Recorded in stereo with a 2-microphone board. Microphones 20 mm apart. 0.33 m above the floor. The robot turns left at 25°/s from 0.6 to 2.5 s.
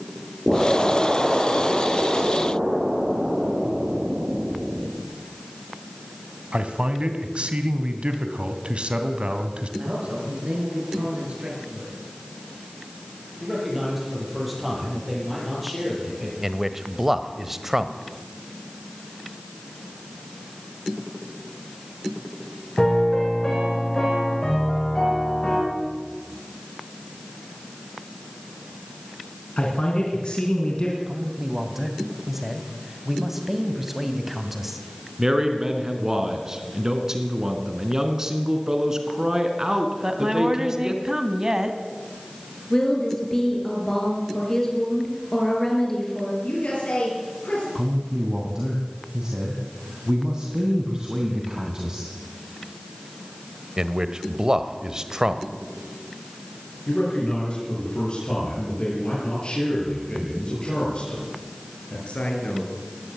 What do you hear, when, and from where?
0.5 s an explosion: 10° right, 6.5 m; by 4.9 s 60° right, 6.5 m
6.5 s a man speaking: 65° right (ahead or behind), 2.5 m
9.8 s a man speaking: 65° right (ahead or behind), 7 m
13.4 s a man speaking: 10° right (ahead or behind), 10 m
16.4 s a man speaking: 20° right (ahead or behind), 1.4 m
22.8 s a piano: 35° left (ahead or behind), 7.5 m
29.6 s a man speaking: 40° left (ahead or behind), 3.5 m
31.1 s a man speaking: 10° right (ahead or behind), 2.5 m
35.2 s a man speaking: 20° right (ahead or behind), 3 m
40.0 s a woman speaking: 35° right (ahead or behind), 2.5 m
42.7 s a woman speaking: 25° left (ahead or behind), 6.5 m
46.4 s a woman speaking: 75° left (ahead or behind), 8 m
47.8 s a man speaking: 35° right (ahead or behind), 3 m
53.8 s a man speaking: 35° right (ahead or behind), 1.4 m
56.9 s a man speaking: 50° left (ahead or behind), 8 m
62.1 s a man speaking: 55° left (ahead or behind), 5.5 m